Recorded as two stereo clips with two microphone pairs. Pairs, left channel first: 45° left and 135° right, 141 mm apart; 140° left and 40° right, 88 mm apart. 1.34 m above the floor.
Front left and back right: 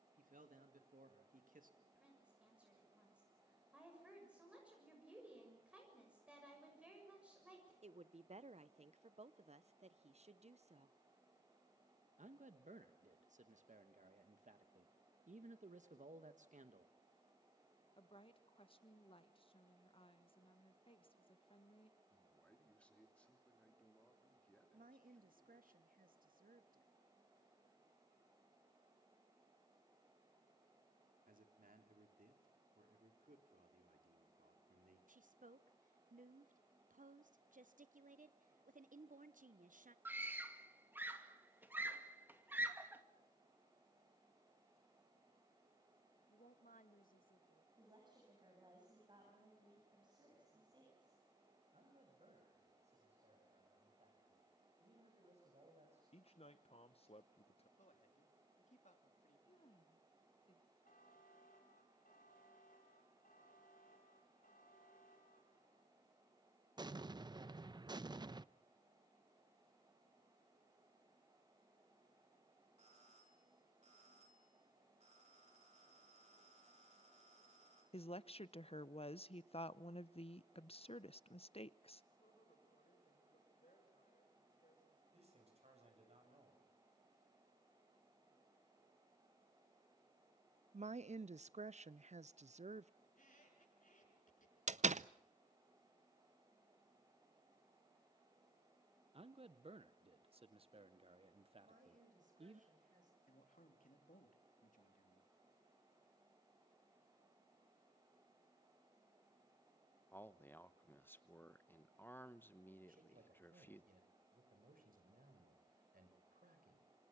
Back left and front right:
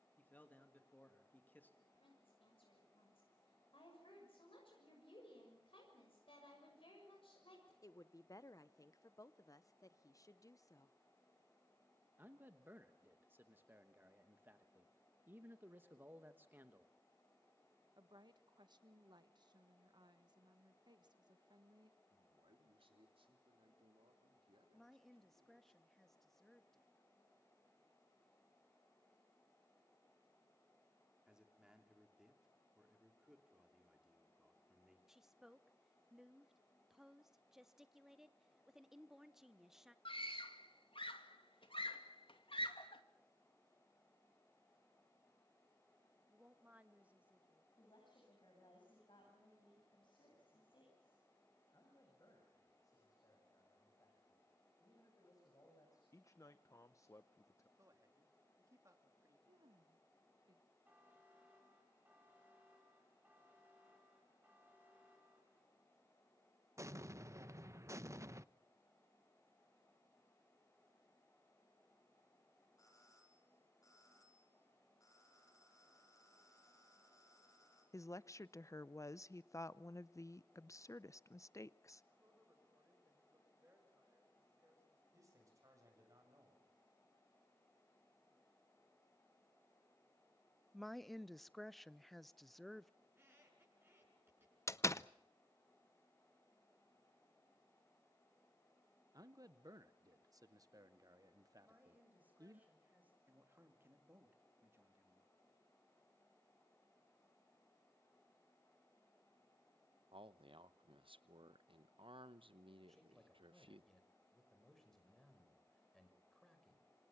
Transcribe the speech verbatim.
He fell down before her. He kissed her. Frances answered at once, "I have heard so much of your beauty and kindness that I would very much like..." It would be better, I think, for both of us that he should do so. "I'm glad Bernard did," said Miss Berengaria emphatically, "even at the risk of all that scandal." A bright, questioning light shone in her eyes, and on her face was a friendly... "Why do you say it's something I do not get?" "My indiscretion has deserved it." As if manhood or gift or ever could draw the ideal of God from me. She spoke, moved, posed, gesticulated, with an inborn genius shining. You won't mind losing Ziggy. He lectured to her Leslie about her the absurdest mistakes. "I'm glad Bernard did," said Miss Berengaria emphatically, "even at the risk of all that..." Each night Tom slept with a towel. "Go ahead, you keep up with me." Hmm. His lecture to her was, he thought, one of the absurdest mistakes. These things Tarzan did not know. My indiscretion has deserved... "I'm glad Bernard did," said Miss Berengaria emphatically. "Even..." "What harm can it bode?" rejoined Mary. All the alchemists were in arms immediately to refute. With the motions of Mammon and cracking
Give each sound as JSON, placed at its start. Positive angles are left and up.
{"t": 0.2, "sound": "a man speaking", "azimuth_deg": -150, "distance_m": 2.0}
{"t": 1.8, "sound": "a woman speaking", "azimuth_deg": 145, "distance_m": 6.5}
{"t": 7.8, "sound": "a woman speaking", "azimuth_deg": -170, "distance_m": 0.9}
{"t": 12.2, "sound": "a man speaking", "azimuth_deg": -105, "distance_m": 1.1}
{"t": 17.9, "sound": "a woman speaking", "azimuth_deg": -5, "distance_m": 1.5}
{"t": 22.1, "sound": "a man speaking", "azimuth_deg": -35, "distance_m": 3.5}
{"t": 24.7, "sound": "a woman speaking", "azimuth_deg": -135, "distance_m": 1.5}
{"t": 31.3, "sound": "a man speaking", "azimuth_deg": -120, "distance_m": 2.5}
{"t": 35.1, "sound": "a woman speaking", "azimuth_deg": -125, "distance_m": 1.1}
{"t": 40.0, "sound": "a scream", "azimuth_deg": 150, "distance_m": 2.5}
{"t": 46.3, "sound": "a woman speaking", "azimuth_deg": 35, "distance_m": 1.9}
{"t": 47.8, "sound": "a woman speaking", "azimuth_deg": 170, "distance_m": 7.5}
{"t": 51.7, "sound": "a man speaking", "azimuth_deg": -175, "distance_m": 6.0}
{"t": 56.1, "sound": "a man speaking", "azimuth_deg": 85, "distance_m": 0.6}
{"t": 57.8, "sound": "a man speaking", "azimuth_deg": 15, "distance_m": 2.5}
{"t": 59.5, "sound": "a woman speaking", "azimuth_deg": -5, "distance_m": 1.6}
{"t": 60.9, "sound": "a buzzer", "azimuth_deg": 30, "distance_m": 5.5}
{"t": 66.8, "sound": "an explosion", "azimuth_deg": -85, "distance_m": 0.6}
{"t": 72.8, "sound": "a doorbell", "azimuth_deg": -170, "distance_m": 5.5}
{"t": 77.9, "sound": "a woman speaking", "azimuth_deg": 85, "distance_m": 0.5}
{"t": 82.1, "sound": "a woman speaking", "azimuth_deg": 25, "distance_m": 7.5}
{"t": 85.1, "sound": "a man speaking", "azimuth_deg": -90, "distance_m": 8.5}
{"t": 90.7, "sound": "a woman speaking", "azimuth_deg": -130, "distance_m": 0.5}
{"t": 93.0, "sound": "a squeak", "azimuth_deg": 25, "distance_m": 7.5}
{"t": 94.7, "sound": "a door slam", "azimuth_deg": -165, "distance_m": 0.5}
{"t": 99.1, "sound": "a man speaking", "azimuth_deg": -85, "distance_m": 0.7}
{"t": 101.6, "sound": "a woman speaking", "azimuth_deg": -110, "distance_m": 7.0}
{"t": 103.3, "sound": "a man speaking", "azimuth_deg": 25, "distance_m": 2.5}
{"t": 110.1, "sound": "a man speaking", "azimuth_deg": -30, "distance_m": 0.9}
{"t": 112.9, "sound": "a man speaking", "azimuth_deg": -135, "distance_m": 5.5}